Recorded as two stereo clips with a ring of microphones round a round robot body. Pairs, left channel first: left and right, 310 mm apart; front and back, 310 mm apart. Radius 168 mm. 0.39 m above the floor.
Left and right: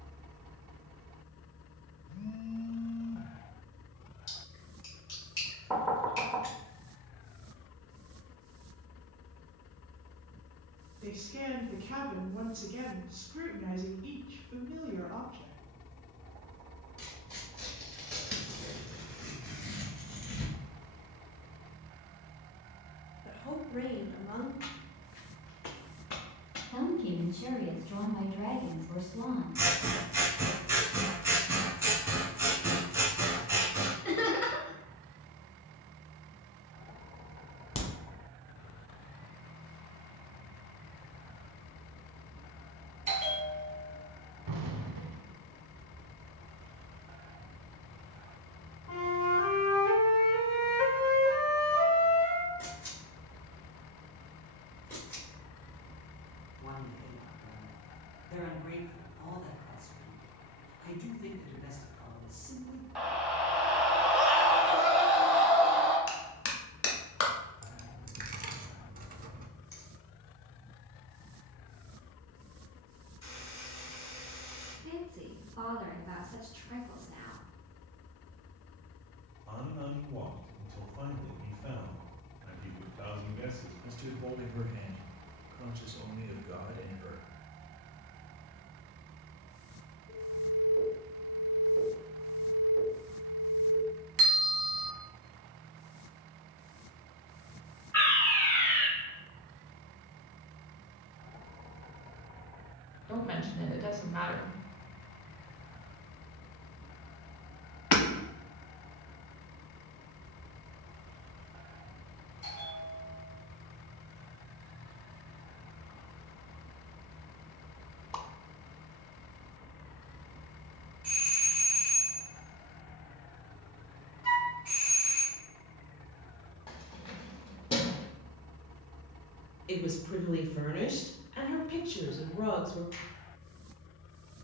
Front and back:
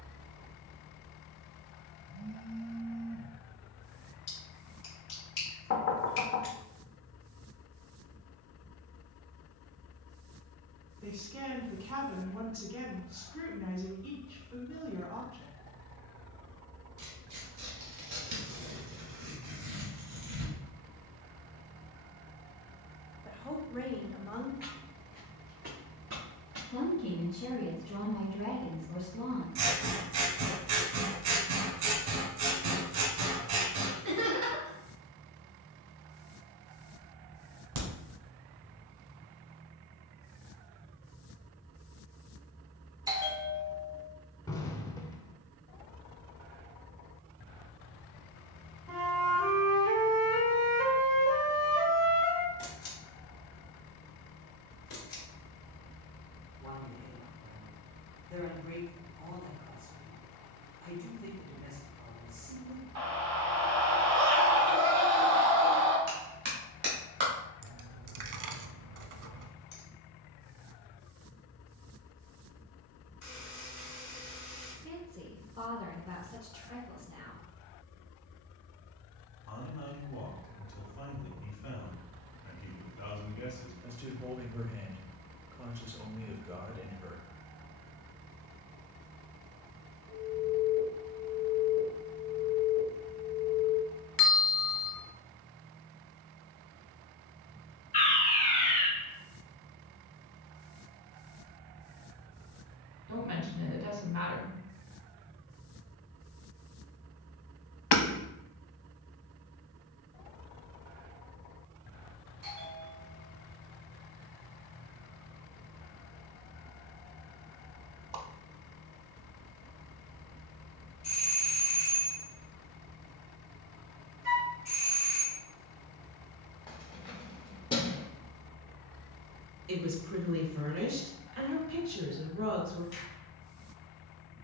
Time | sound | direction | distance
2.1 | a phone buzzing | 105° left | 0.6 m
4.3 | a splash | 45° left | 2 m
5.7 | knocking | 5° right | 0.6 m
11.0 | a woman speaking | 110° right | 1.2 m
17.0 | tearing paper | 175° left | 1.9 m
23.2 | a woman speaking | 80° left | 0.8 m
24.6 | footsteps | 95° left | 1.3 m
26.7 | a woman speaking | 60° left | 1.6 m
29.6 | scissors | 170° right | 0.9 m
34.0 | laughter | 170° left | 2 m
37.8 | a crack | 160° left | 1.2 m
43.1 | a bell | 120° right | 0.6 m
44.5 | an explosion | 80° right | 0.5 m
48.9 | a flute | 90° left | 1.9 m
52.6 | a camera shutter | 10° left | 1.6 m
56.6 | a man speaking | 70° left | 1.5 m
63.0 | a scream | 175° right | 1.4 m
66.1 | a clap | 130° left | 1.1 m
67.6 | a dropped coin | 155° right | 0.5 m
69.7 | a finger snap | 25° left | 2 m
73.2 | a buzzer | 20° left | 2.5 m
74.8 | a woman speaking | 115° right | 1.3 m
79.5 | a man speaking | straight ahead | 1.7 m
83.8 | a man speaking | 105° right | 0.9 m
90.1 | an alarm | 55° left | 1.8 m
94.2 | a bell | 55° right | 1.0 m
97.9 | a fire alarm | 20° left | 1.8 m
103.1 | a woman speaking | straight behind | 1.4 m
107.9 | hammering | 35° left | 0.6 m
112.4 | a bell | 140° left | 2 m
118.1 | a whoosh | straight behind | 0.7 m
121.0 | a doorbell | 10° right | 1.5 m
124.2 | a flute | 125° left | 2 m
126.7 | keys jangling | 50° left | 0.6 m
129.7 | a woman speaking | 150° left | 1.2 m
132.9 | a crack | 40° left | 0.7 m